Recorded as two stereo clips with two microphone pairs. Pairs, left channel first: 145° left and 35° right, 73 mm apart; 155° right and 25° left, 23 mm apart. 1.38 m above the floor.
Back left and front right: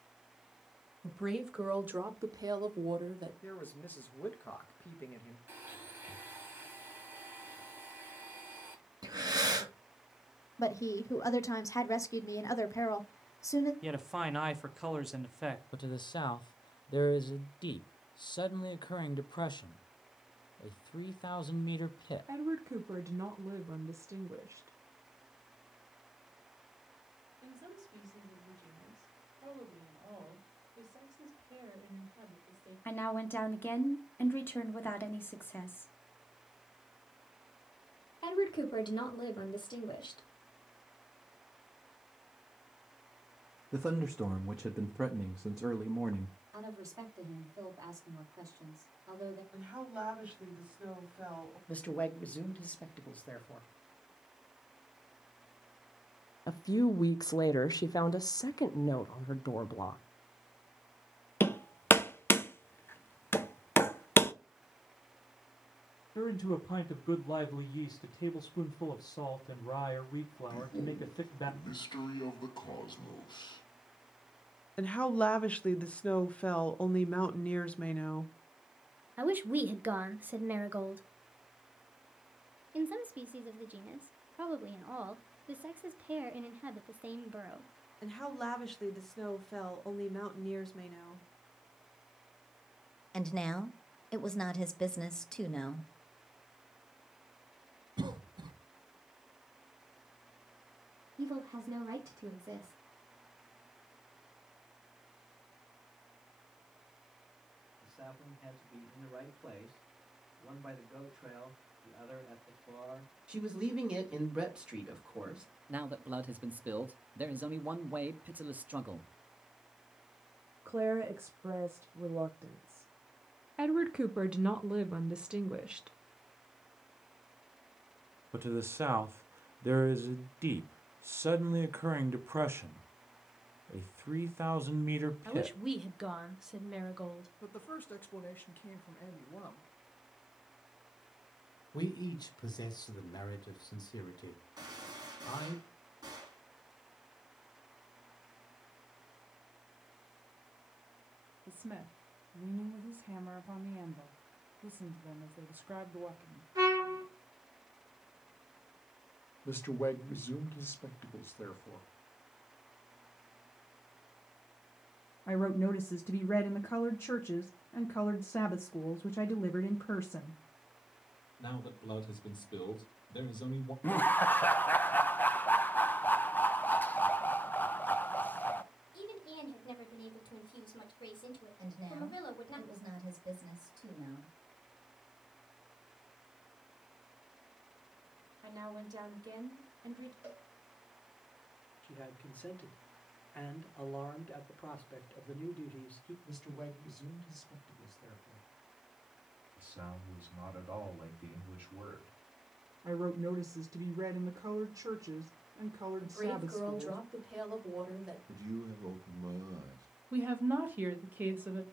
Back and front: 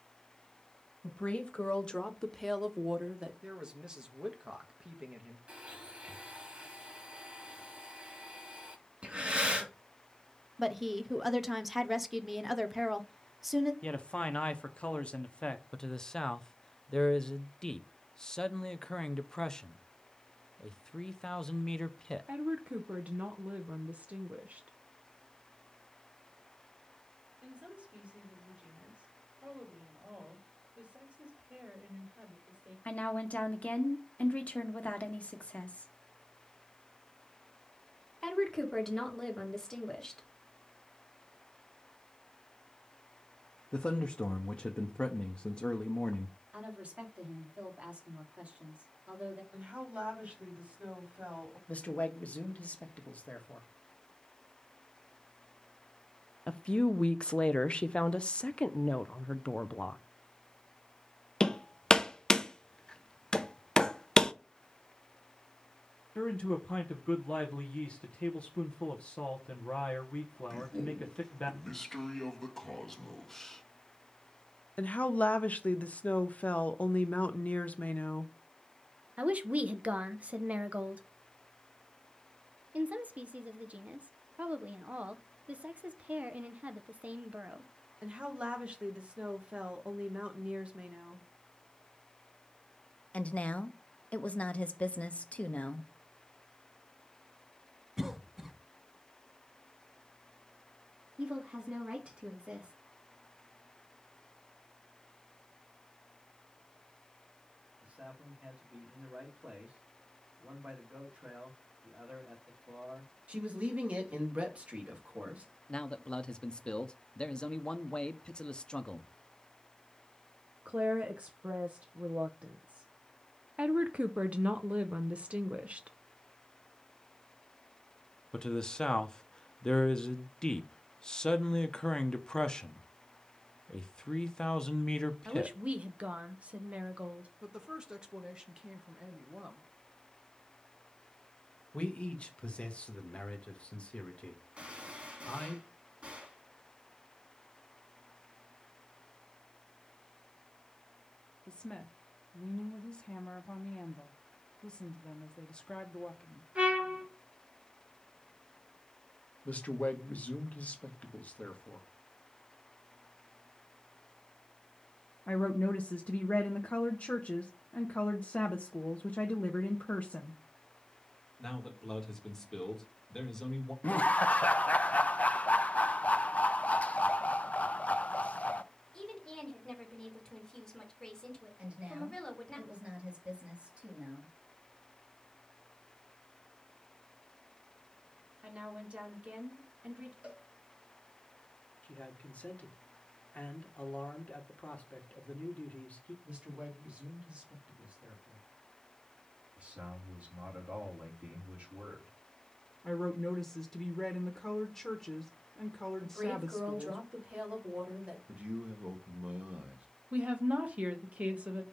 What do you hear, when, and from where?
1.0 s a woman speaking: 125° right, 1.5 m; by 3.3 s 20° right, 1.2 m
3.4 s a man speaking: 80° left, 1.3 m
5.5 s a blender: 25° left, 1.9 m
9.0 s breathing: 10° right, 3 m
10.6 s a woman speaking: 105° left, 0.7 m
13.8 s a man speaking: 120° right, 0.8 m
15.7 s a man speaking: 140° left, 0.6 m
22.3 s a woman speaking: 20° left, 0.6 m
27.4 s a woman speaking: 5° left, 3 m
32.9 s a woman speaking: 155° right, 1.5 m
38.2 s a woman speaking: 135° left, 1.7 m
43.7 s a man speaking: 120° right, 0.7 m
46.5 s a woman speaking: 10° left, 2.5 m
49.5 s a woman speaking: 35° left, 3.5 m
51.7 s a man speaking: 145° right, 1.3 m
56.5 s a woman speaking: 165° left, 0.6 m
61.4 s hammering: 170° left, 0.6 m
66.2 s a man speaking: 170° left, 0.9 m
70.5 s a man speaking: 130° left, 1.4 m
74.8 s a woman speaking: 145° right, 0.7 m
79.2 s a woman speaking: 35° left, 0.8 m
82.7 s a woman speaking: 35° left, 0.8 m
88.0 s a woman speaking: 60° left, 1.3 m
93.1 s a woman speaking: 135° right, 0.8 m
98.0 s a cough: 50° right, 0.7 m
101.2 s a woman speaking: 10° left, 2 m
107.8 s a man speaking: 45° left, 2 m
113.3 s a man speaking: 45° left, 2 m
115.7 s a man speaking: 100° right, 0.7 m
120.7 s a woman speaking: 25° left, 0.6 m
123.6 s a woman speaking: 45° left, 0.6 m
128.3 s a man speaking: 90° right, 0.7 m
135.2 s a woman speaking: 50° left, 1.1 m
137.4 s a woman speaking: 80° left, 1.3 m
141.7 s a man speaking: 170° left, 1.2 m
144.6 s a gunshot: 5° right, 3 m
151.5 s a woman speaking: 100° right, 0.7 m
156.6 s a trumpet: 5° left, 3 m
159.4 s a man speaking: 155° right, 1.2 m
165.3 s a woman speaking: 155° right, 0.9 m
171.4 s a man speaking: 135° left, 1.8 m
173.8 s laughter: 150° right, 0.6 m
178.9 s a woman speaking: 140° left, 2 m
181.6 s a woman speaking: 5° right, 3.5 m
188.4 s a woman speaking: straight ahead, 2 m
190.2 s a cowbell: 30° left, 2.5 m
191.8 s a man speaking: 145° right, 1.5 m
196.2 s a man speaking: 55° left, 2.5 m
199.6 s a man speaking: 30° left, 3 m
202.8 s a woman speaking: 75° right, 0.9 m
206.0 s a woman speaking: 45° left, 3 m
208.3 s a man speaking: 5° left, 1.3 m
210.1 s a woman speaking: 30° left, 1.4 m